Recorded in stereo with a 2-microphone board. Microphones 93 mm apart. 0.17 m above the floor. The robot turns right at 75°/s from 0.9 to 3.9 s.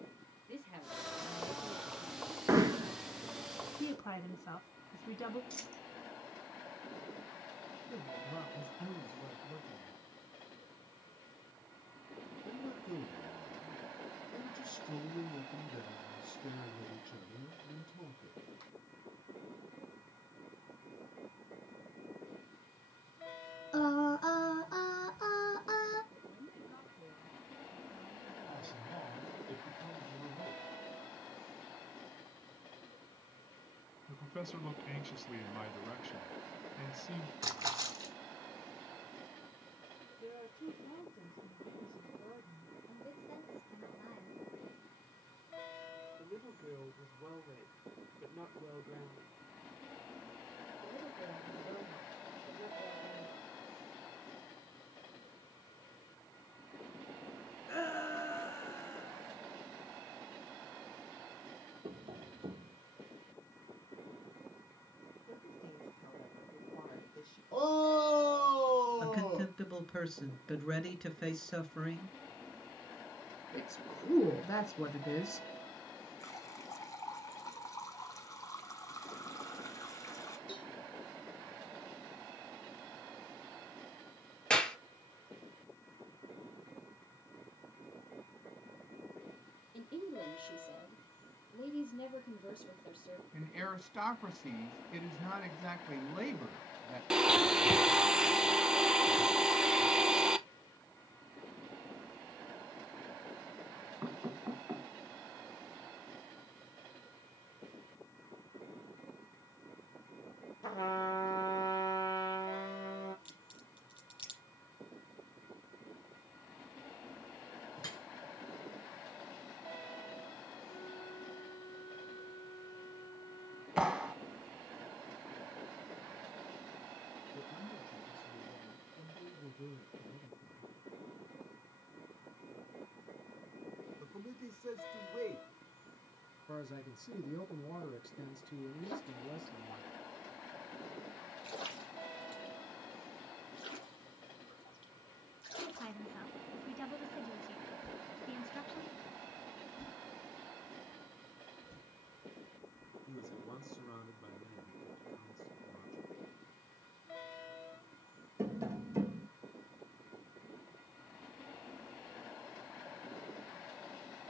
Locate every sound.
0.5 s a woman speaking: 155° right, 4 m; by 3.5 s 40° left, 4 m
2.5 s hammering: 145° right, 0.6 m; by 3.0 s 110° right, 0.6 m
3.8 s a woman speaking: 35° left (ahead or behind), 1.4 m; by 5.4 s 40° left (ahead or behind), 1.4 m
5.5 s a dropped coin: 10° left (ahead or behind), 1.7 m
7.9 s a man speaking: 20° left (ahead or behind), 1.0 m
12.4 s a man speaking: 50° left (ahead or behind), 2.5 m
18.6 s a finger snap: 70° left (ahead or behind), 5.5 m
23.7 s singing: 50° left (ahead or behind), 1.3 m
26.1 s a woman speaking: 40° left (ahead or behind), 2 m
28.4 s a man speaking: 60° left (ahead or behind), 5.5 m
34.1 s a man speaking: centre (ahead or behind), 1.1 m
37.4 s a splash: 40° right (ahead or behind), 1.3 m
40.2 s a woman speaking: 60° left (ahead or behind), 3.5 m
42.9 s a woman speaking: 35° left (ahead or behind), 2.5 m
46.2 s a woman speaking: centre (ahead or behind), 3 m
50.8 s a woman speaking: 65° left (ahead or behind), 4 m
57.7 s a shout: 30° left (ahead or behind), 2 m
61.8 s tapping: 70° right (ahead or behind), 0.9 m
65.3 s a woman speaking: 55° left (ahead or behind), 4.5 m
67.5 s a shout: 50° left (ahead or behind), 4.5 m
69.0 s a man speaking: 5° left (ahead or behind), 1.8 m
73.5 s a woman speaking: 35° left (ahead or behind), 1.9 m
76.2 s a running tap: 35° left (ahead or behind), 1.1 m
80.5 s a cowbell: 65° left (ahead or behind), 3 m
84.5 s a clap: 10° left (ahead or behind), 2 m
89.7 s a woman speaking: 65° left (ahead or behind), 4 m
93.3 s a man speaking: centre (ahead or behind), 1.5 m
97.1 s a blender: 5° right (ahead or behind), 0.7 m
104.0 s knocking: 25° right (ahead or behind), 2 m
110.6 s a trumpet: 45° left (ahead or behind), 1.4 m
113.2 s a crack: 65° left (ahead or behind), 5.5 m
117.8 s dripping: 45° left (ahead or behind), 2.5 m
120.6 s a flute: 50° left (ahead or behind), 1.8 m
123.8 s a clap: 10° right (ahead or behind), 0.8 m
127.3 s a woman speaking: 70° left (ahead or behind), 3 m
134.0 s a man speaking: 30° right (ahead or behind), 1.7 m
136.5 s a man speaking: 45° left (ahead or behind), 1.7 m
138.8 s a splash: 70° left (ahead or behind), 5 m
145.6 s a woman speaking: 10° left (ahead or behind), 1.7 m
147.8 s a whoosh: 25° left (ahead or behind), 3.5 m
153.1 s a man speaking: 40° left (ahead or behind), 1.9 m
158.4 s tapping: 30° right (ahead or behind), 0.8 m